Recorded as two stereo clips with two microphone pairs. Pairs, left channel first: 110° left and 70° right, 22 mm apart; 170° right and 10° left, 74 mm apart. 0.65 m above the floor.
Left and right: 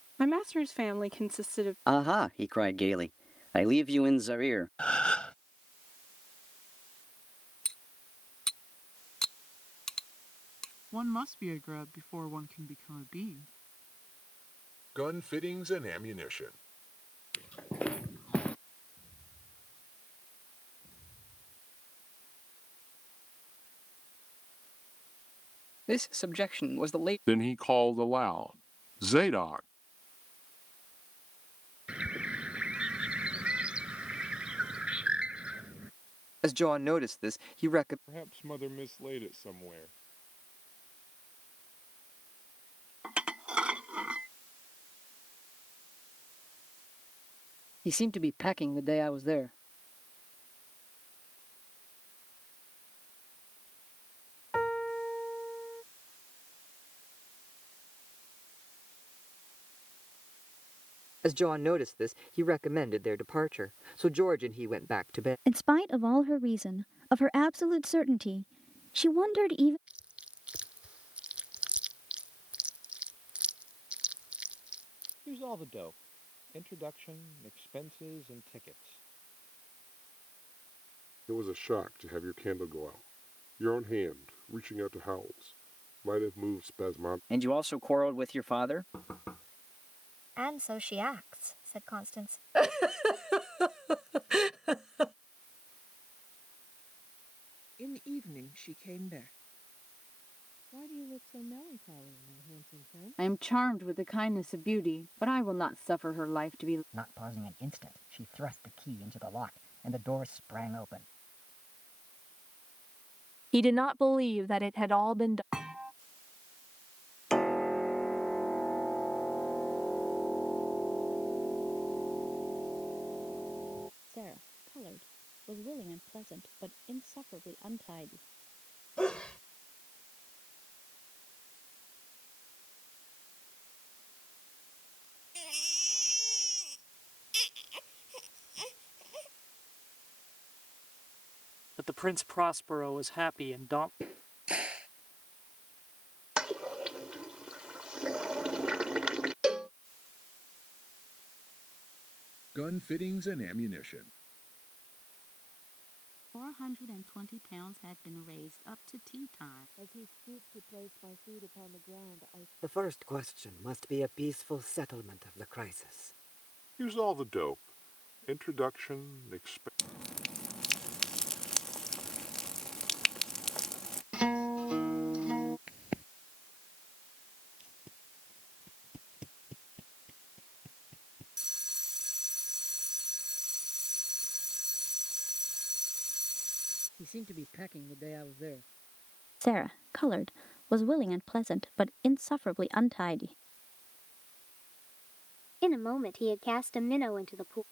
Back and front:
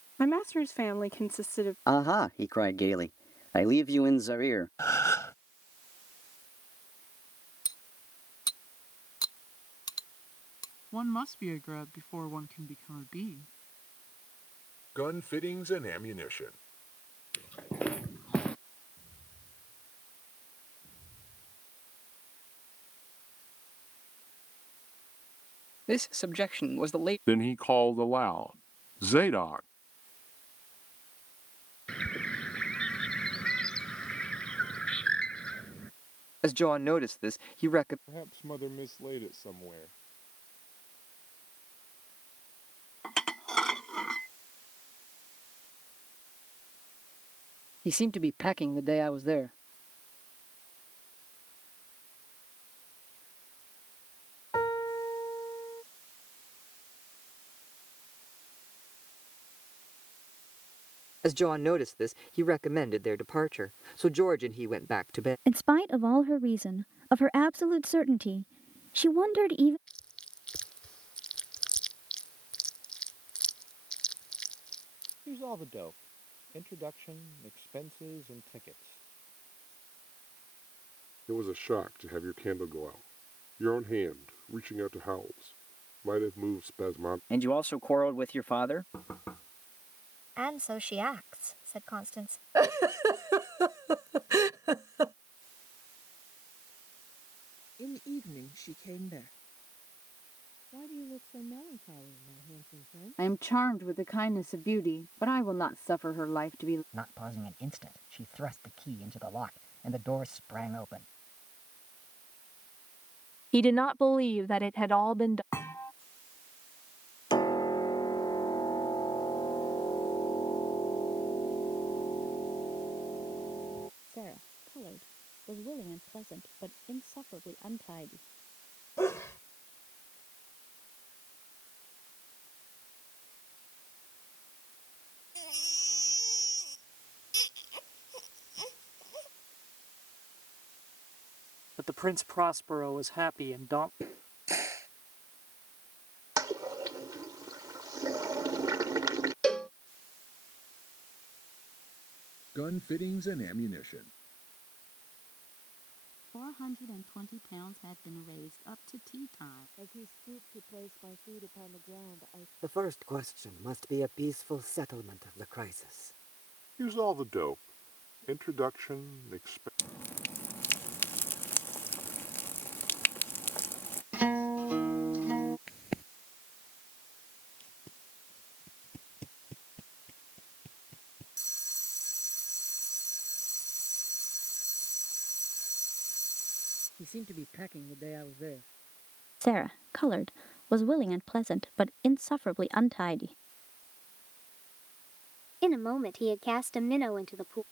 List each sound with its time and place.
0.2 s a woman speaking: 130° right
1.9 s a man speaking: 175° right
4.8 s a gasp: 145° left
7.7 s cutlery clinking: 175° left
10.9 s a woman speaking: 95° right
14.9 s a man speaking: 115° right
17.3 s footsteps: 120° left; by 18.6 s 110° left
19.0 s footsteps: 135° right; by 21.6 s 120° right
25.9 s a man speaking: 115° left
27.3 s a man speaking: 170° left
31.9 s a bird: 95° right
36.4 s a woman speaking: 120° right
38.1 s a man speaking: 170° left
43.0 s dishes clattering: 90° right
47.9 s a man speaking: 80° left
54.5 s a piano: 170° left
61.2 s a woman speaking: 75° right
65.5 s a woman speaking: 40° right
69.9 s chewing: 95° right
75.3 s a man speaking: 45° right
81.3 s a man speaking: 55° right
87.3 s a man speaking: 155° right
88.9 s knocking: 125° left
90.4 s a woman speaking: 65° right
92.5 s a giggle: 5° right
97.8 s a woman speaking: 155° left
100.7 s a woman speaking: 130° left
103.2 s a woman speaking: 155° left
106.9 s a man speaking: 70° right
113.5 s a woman speaking: 120° right
115.5 s a thud: 120° right
117.3 s a piano: 175° right
124.1 s a woman speaking: 110° right
129.0 s a sneeze: 145° left
135.3 s a baby crying: 145° right
141.8 s a man speaking: 15° left
144.0 s a crack: 35° right
146.4 s a toilet flushing: 15° right
149.4 s a cowbell: 95° right
152.6 s a man speaking: 145° right
156.3 s a woman speaking: straight behind
159.8 s a woman speaking: 80° right
162.6 s a man speaking: 10° right
166.8 s a man speaking: 20° left
169.8 s dripping: 160° left
174.1 s a guitar: 55° right
175.7 s a crack: 75° right
177.6 s tape being pulled: 100° right
181.4 s a bell: 130° right
187.0 s a man speaking: 55° right
189.4 s a woman speaking: 120° left
195.6 s a woman speaking: 100° left